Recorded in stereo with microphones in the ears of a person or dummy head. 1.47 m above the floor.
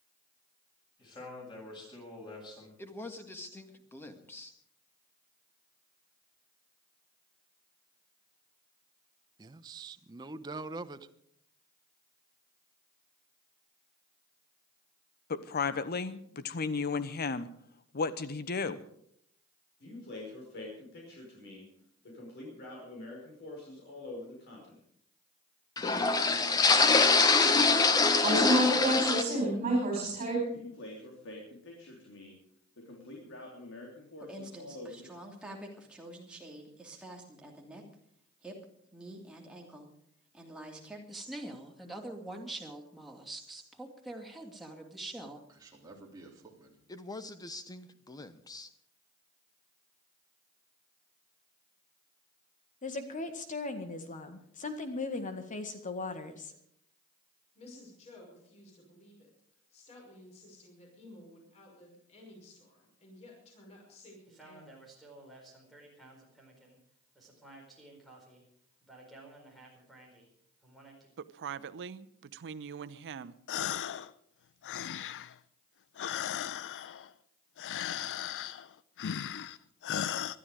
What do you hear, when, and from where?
1.0 s a man speaking: 25° left (ahead or behind), 7.5 m
2.8 s a man speaking: 10° left (ahead or behind), 1.7 m
9.4 s a man speaking: 25° right (ahead or behind), 0.8 m
15.3 s a woman speaking: 55° left (ahead or behind), 0.9 m
19.8 s a man speaking: 65° left (ahead or behind), 5 m
25.8 s a toilet flushing: 20° left (ahead or behind), 1.3 m
28.2 s a woman speaking: 45° right (ahead or behind), 5.5 m
30.5 s a man speaking: 75° left (ahead or behind), 3.5 m
34.2 s a woman speaking: centre (ahead or behind), 3 m
41.1 s a woman speaking: 5° right (ahead or behind), 2.5 m
45.5 s a man speaking: 20° right (ahead or behind), 3 m
46.9 s a man speaking: 25° left (ahead or behind), 1.0 m
52.8 s a woman speaking: 45° left (ahead or behind), 1.7 m
57.5 s a woman speaking: 35° left (ahead or behind), 5.5 m
64.2 s a man speaking: 5° left (ahead or behind), 4.5 m
71.2 s a woman speaking: 70° right (ahead or behind), 0.7 m
73.5 s a gasp: 70° left (ahead or behind), 0.6 m